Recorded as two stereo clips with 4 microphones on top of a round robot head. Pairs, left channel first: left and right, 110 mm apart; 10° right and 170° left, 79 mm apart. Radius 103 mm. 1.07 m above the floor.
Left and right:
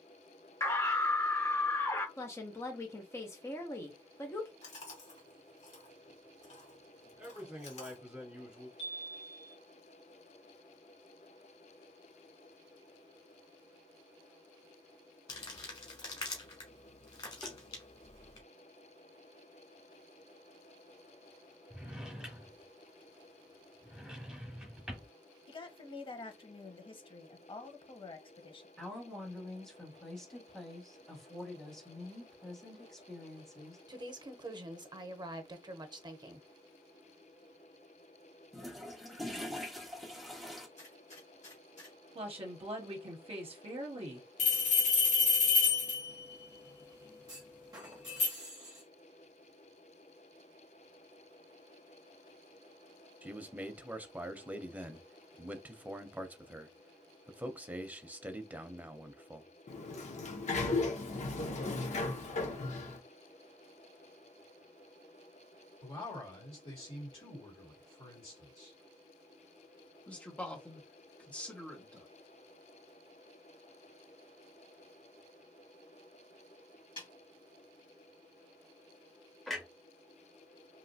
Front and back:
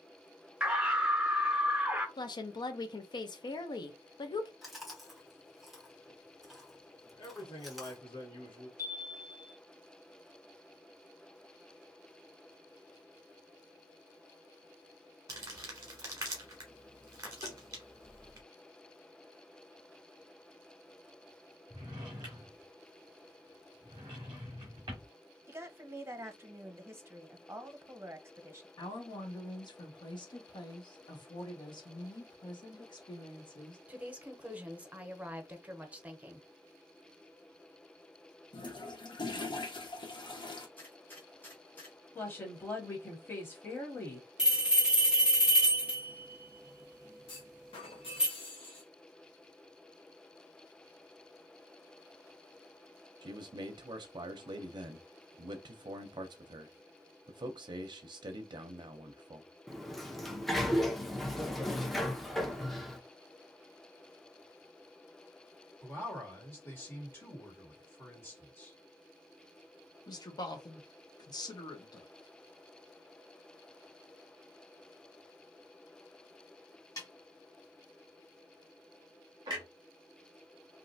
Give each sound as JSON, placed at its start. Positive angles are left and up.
{"t": 0.6, "sound": "a scream", "azimuth_deg": 105, "distance_m": 0.8}
{"t": 2.2, "sound": "a woman speaking", "azimuth_deg": 20, "distance_m": 0.6}
{"t": 4.6, "sound": "chewing", "azimuth_deg": 85, "distance_m": 1.6}
{"t": 7.2, "sound": "a man speaking", "azimuth_deg": -10, "distance_m": 1.5}
{"t": 8.8, "sound": "a chime", "azimuth_deg": 40, "distance_m": 1.4}
{"t": 15.3, "sound": "crumpling", "azimuth_deg": 130, "distance_m": 1.0}
{"t": 17.4, "sound": "tapping", "azimuth_deg": -10, "distance_m": 1.0}
{"t": 21.7, "sound": "a drawer", "azimuth_deg": -165, "distance_m": 0.8}
{"t": 25.5, "sound": "a woman speaking", "azimuth_deg": 120, "distance_m": 0.9}
{"t": 28.8, "sound": "a woman speaking", "azimuth_deg": 5, "distance_m": 1.4}
{"t": 33.9, "sound": "a woman speaking", "azimuth_deg": -125, "distance_m": 0.7}
{"t": 38.5, "sound": "a toilet flushing", "azimuth_deg": 0, "distance_m": 1.0}
{"t": 40.8, "sound": "a gunshot", "azimuth_deg": 55, "distance_m": 1.4}
{"t": 42.1, "sound": "a woman speaking", "azimuth_deg": -65, "distance_m": 0.7}
{"t": 44.4, "sound": "a bell", "azimuth_deg": 90, "distance_m": 1.4}
{"t": 47.3, "sound": "a clunk", "azimuth_deg": -25, "distance_m": 0.9}
{"t": 53.2, "sound": "a man speaking", "azimuth_deg": -165, "distance_m": 0.5}
{"t": 59.7, "sound": "a sliding door", "azimuth_deg": 80, "distance_m": 0.8}
{"t": 65.8, "sound": "a man speaking", "azimuth_deg": 50, "distance_m": 2.5}
{"t": 70.1, "sound": "a man speaking", "azimuth_deg": 15, "distance_m": 1.1}
{"t": 77.0, "sound": "a snare drum", "azimuth_deg": 40, "distance_m": 2.0}
{"t": 79.5, "sound": "a clunk", "azimuth_deg": 175, "distance_m": 0.5}